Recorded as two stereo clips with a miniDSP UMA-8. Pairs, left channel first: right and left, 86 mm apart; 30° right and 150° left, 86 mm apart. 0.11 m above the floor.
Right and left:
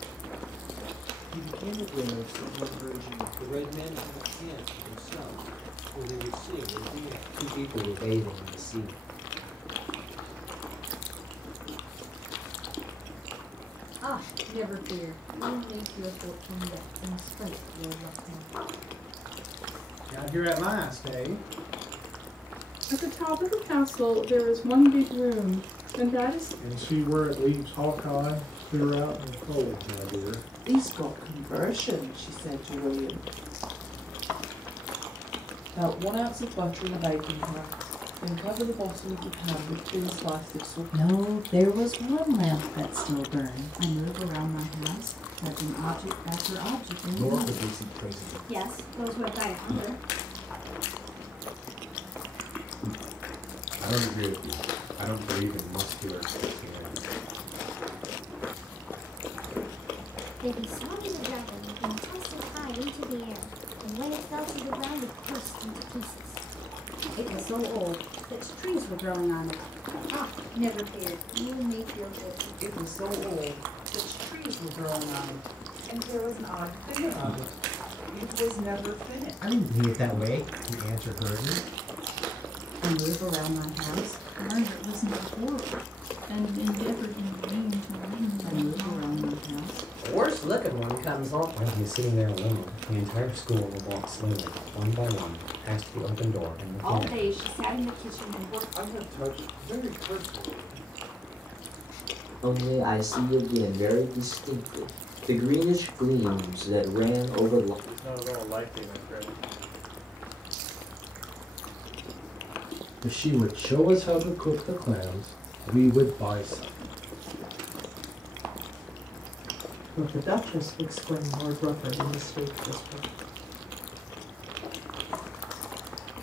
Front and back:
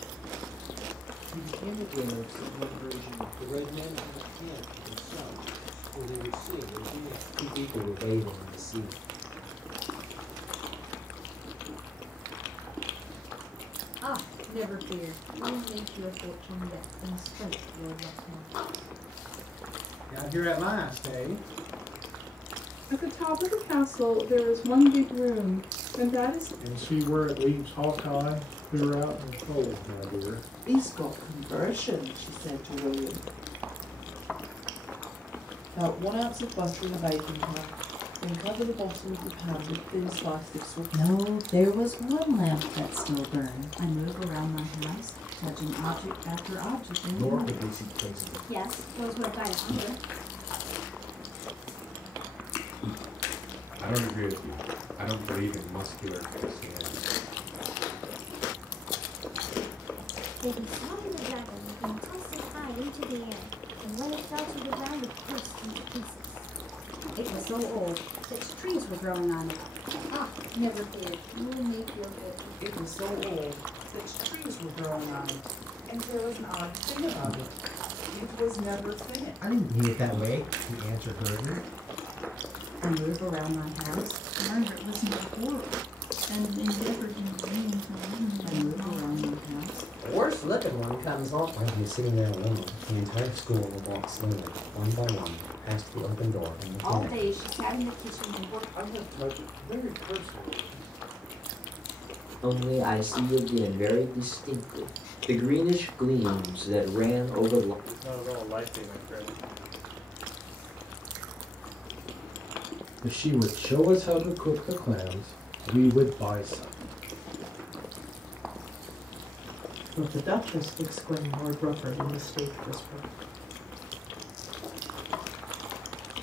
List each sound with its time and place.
1.3 s a man speaking: straight behind, 1.3 m; by 3.3 s 5° left, 1.2 m
3.4 s a man speaking: straight ahead, 2 m
7.3 s a man speaking: 15° right, 1.8 m
14.0 s a woman speaking: 100° left, 1.1 m
20.1 s a man speaking: 10° left, 1.1 m
22.9 s a woman speaking: 15° right, 1.6 m
26.6 s a man speaking: 20° left, 1.6 m
30.7 s a woman speaking: 10° left, 1.7 m
35.8 s a woman speaking: 30° left, 1.5 m
40.9 s a woman speaking: 20° right, 1.4 m
43.8 s a woman speaking: 40° left, 2 m
47.1 s a man speaking: 5° right, 2.5 m
48.5 s a woman speaking: 25° left, 2.5 m
53.8 s a man speaking: 85° left, 2.0 m
60.4 s a woman speaking: straight behind, 1.1 m
67.2 s a woman speaking: 55° right, 1.2 m
70.1 s a woman speaking: 20° right, 1.9 m
72.6 s a woman speaking: 15° left, 2.5 m
79.4 s a man speaking: 175° right, 1.7 m
82.8 s a woman speaking: 110° left, 1.3 m
84.4 s a woman speaking: 90° right, 1.4 m
88.4 s a woman speaking: 25° right, 1.7 m
90.0 s a woman speaking: 5° right, 2 m
91.5 s a man speaking: 5° right, 1.9 m
96.8 s a woman speaking: 20° left, 2.5 m
98.7 s a man speaking: 5° left, 2 m
102.4 s a man speaking: 85° left, 1.4 m
107.8 s a man speaking: 60° left, 1.8 m
113.0 s a man speaking: 155° left, 1.5 m
120.0 s a woman speaking: 100° left, 1.8 m